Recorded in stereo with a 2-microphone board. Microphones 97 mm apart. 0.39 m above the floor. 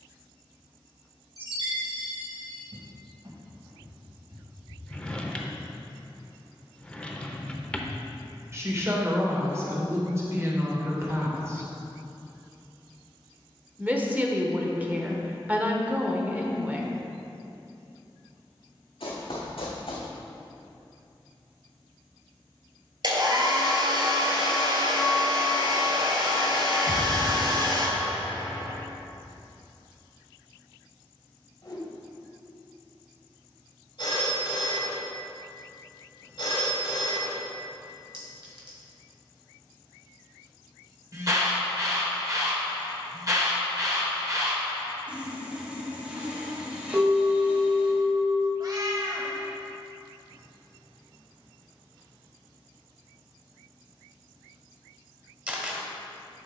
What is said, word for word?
She shut her eyes and looked in on her past. Miss Celia wouldn't care, and I'm going anyway.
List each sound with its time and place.
1.4 s a chime: 55° right (ahead or behind), 2.5 m
2.7 s a cupboard door: 65° right (ahead or behind), 1.4 m
4.9 s a drawer: 10° left (ahead or behind), 0.6 m
8.5 s a woman speaking: 30° right (ahead or behind), 1.4 m
13.8 s a woman speaking: 15° right (ahead or behind), 0.8 m
19.0 s running footsteps: 75° left (ahead or behind), 1.9 m; by 20.1 s 70° left (ahead or behind), 1.8 m
23.0 s a hair dryer: 50° right (ahead or behind), 1.2 m
26.9 s an explosion: 40° right (ahead or behind), 2 m
31.6 s a whoosh: 45° left (ahead or behind), 1.2 m
34.0 s a phone ringing: 60° left (ahead or behind), 1.5 m
38.1 s a clink: 60° right (ahead or behind), 2 m
41.1 s an alarm: 35° right (ahead or behind), 1.7 m
45.1 s sawing: 10° right (ahead or behind), 1.9 m
46.9 s a bell: 25° right (ahead or behind), 1.0 m
48.6 s a cat meowing: 45° right (ahead or behind), 0.9 m
55.5 s a camera shutter: 15° right (ahead or behind), 1.2 m